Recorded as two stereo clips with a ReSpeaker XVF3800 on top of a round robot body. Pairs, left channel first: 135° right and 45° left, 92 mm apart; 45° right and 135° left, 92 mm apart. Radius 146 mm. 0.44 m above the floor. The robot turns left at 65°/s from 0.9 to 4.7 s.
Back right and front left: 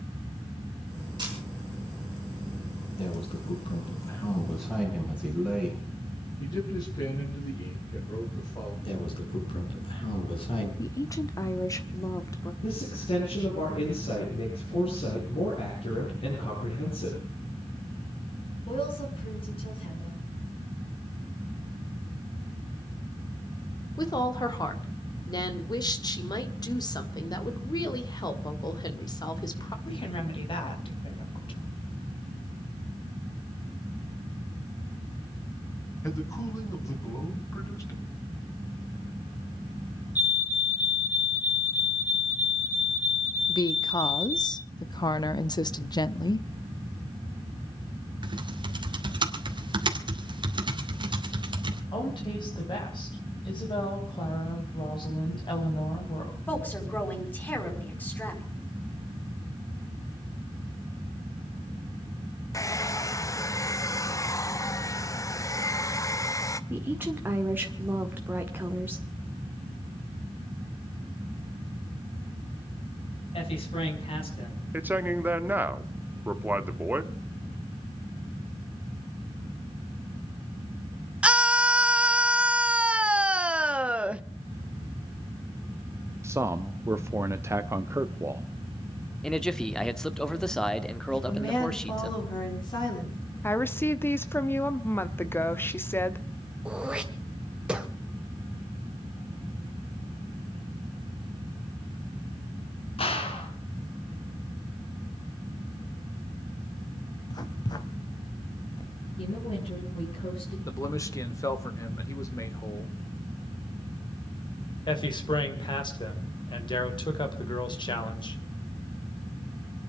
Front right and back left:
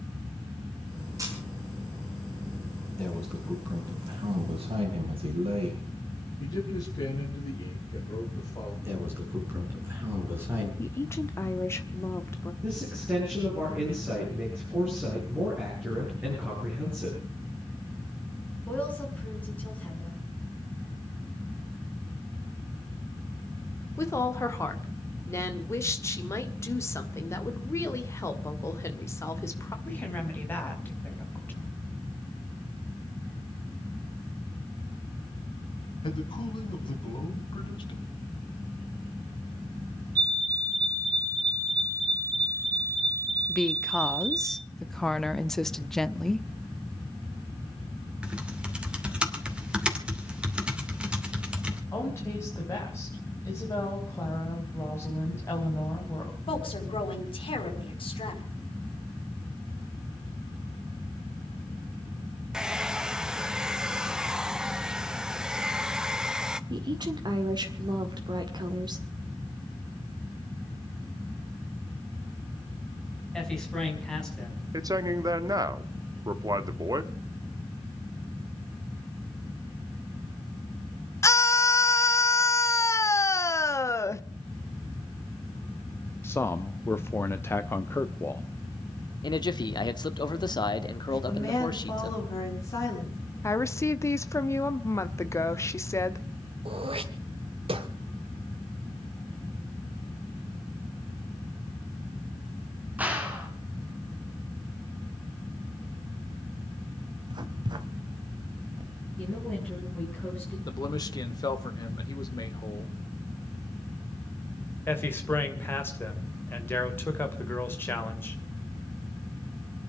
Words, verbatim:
That was the footprint of the hound beside him as he lay. He dipped his pen into the ink and wrote the following. That was the footprint of the hound beside him. The ancient Irish loved brains. This extension of our insight makes foresight more accurate and comprehensive. Boils of prunes until heaven. With all her heart, Nan wished she might do something that would really help Uncle Henry solve his problem. We can remedy that. Had the cooling of the globe produced it? Because, the coroner insisted gently, own taste the best. Isabel, Clara, Rosalind, Eleanor were... Folks are growing terribly extravagant. The ancient Irish loved bright colors. Effie Spring asked him. It's hanging there now, replied the boy. Oh! Some were for an attack on Kirkwall. In a jiffy, I had slipped over the side and curled up in the four sheets of... follow her in silence. I received these from you a month ago, she said. In the winter, we coasted. The blemished skin fell from him, and he was made whole. Effie sprang past them, and Darrow took up the girl's challenge.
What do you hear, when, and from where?
1.2 s a camera shutter: 80° left, 6.5 m; by 1.4 s 70° left, 6.5 m
3.0 s a man speaking: 100° right, 4.5 m; by 5.8 s 150° left, 4.5 m
6.4 s a man speaking: 95° right, 4.5 m
8.8 s a man speaking: 160° right, 7.5 m
10.8 s a woman speaking: 100° right, 1.4 m
12.6 s a man speaking: 155° right, 8.5 m
18.7 s a woman speaking: 120° right, 5.5 m
24.0 s a woman speaking: 100° right, 2.5 m
29.9 s a woman speaking: 115° right, 4.5 m
36.0 s a man speaking: 80° right, 4 m
40.1 s a fire alarm: straight behind, 8 m
43.5 s a woman speaking: 130° right, 0.9 m
48.2 s typing on a keyboard: 60° left, 2.5 m
51.9 s a woman speaking: 105° right, 4 m
56.5 s a woman speaking: 65° right, 4.5 m
62.5 s a hair dryer: 145° right, 1.0 m
66.7 s a woman speaking: 110° left, 2.0 m
73.3 s a man speaking: 130° right, 5.5 m
74.7 s a man speaking: 110° left, 1.5 m
81.2 s a scream: 20° right, 0.8 m
86.2 s a man speaking: 5° left, 0.9 m
89.2 s a man speaking: 55° right, 1.6 m
91.1 s a woman speaking: 100° right, 6 m
93.4 s a woman speaking: 85° right, 1.4 m
96.7 s throat clearing: 125° left, 1.7 m
103.0 s a gunshot: 150° right, 3 m
107.3 s writing: straight behind, 1.0 m
109.2 s a woman speaking: 125° right, 6 m
110.7 s a man speaking: 85° right, 1.7 m
114.9 s a man speaking: 110° right, 2.5 m